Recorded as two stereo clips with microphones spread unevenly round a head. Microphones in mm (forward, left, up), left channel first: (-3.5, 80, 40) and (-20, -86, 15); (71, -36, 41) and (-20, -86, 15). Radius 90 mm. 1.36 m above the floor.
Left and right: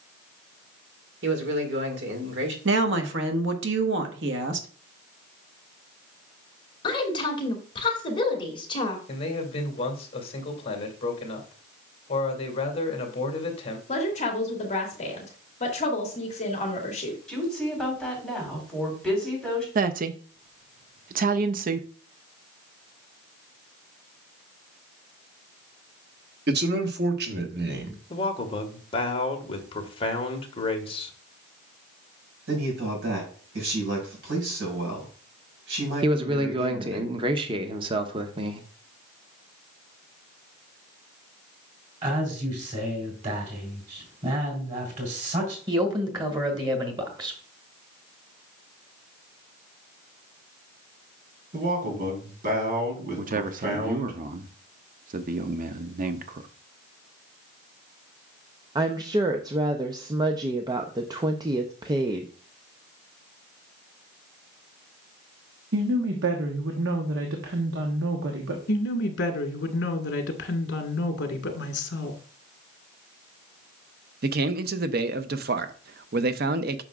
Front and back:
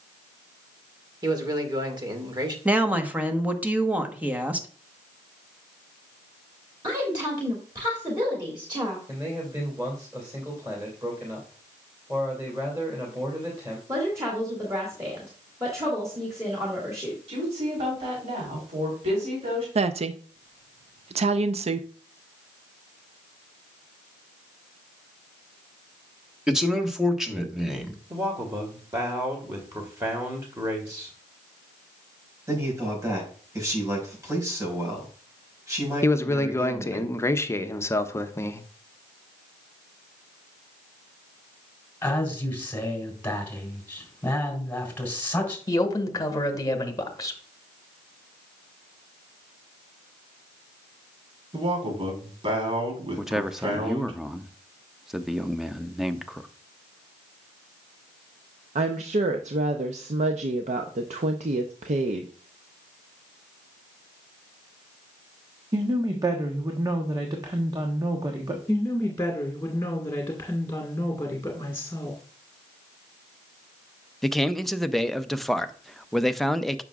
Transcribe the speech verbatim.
He was really going to ingratiate. Now, my friend, what do you want? He asked. I'm talking of possibilities, Charles. And they have been once a single planet broken up. Or are they rather an abortive attempt? Legend travels with the brass band, but trouble sneaks in on Rubber Shoot. You would see about that now, for busy those... thirty. Italian soup. It's an unfortunate name. The Wogglebug bowed with profound grace. Then he thought that, if she liked the place so well, she might... He was really going to ingratiate himself with me. As you say at that age, and after such... He opened the cover of the ebony box. The Wogglebug bowed with Whichever profound... side you were on, said the young man named Crook. I'm sure it's rather smudgy about the twentieth page. You knew me better, you would know that I depend on nobody, but you knew me better, you would know that I depend on nobody but myself. They came into the Bay of Dhofar, where they found a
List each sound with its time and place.
1.2 s a man speaking: 100° right, 2 m
2.6 s a woman speaking: 75° right, 1.3 m
6.8 s a woman speaking: 150° left, 2.5 m
9.1 s a man speaking: 140° left, 2.5 m
13.9 s a woman speaking: 135° left, 1.9 m
17.3 s a woman speaking: 170° left, 4 m
19.8 s a woman speaking: 135° right, 0.5 m
26.5 s a man speaking: 65° right, 1.6 m
28.1 s a man speaking: 145° left, 1.6 m
32.5 s a man speaking: 90° right, 5.5 m
36.0 s a man speaking: 30° right, 0.8 m
42.0 s a man speaking: 45° right, 4 m
45.7 s a man speaking: 30° right, 1.9 m
51.5 s a man speaking: 125° right, 4 m
53.2 s a man speaking: 70° right, 0.7 m
58.8 s a woman speaking: 165° right, 0.6 m
65.7 s a woman speaking: 95° right, 1.2 m
68.7 s a woman speaking: 110° left, 1.6 m
74.2 s a man speaking: 55° right, 0.6 m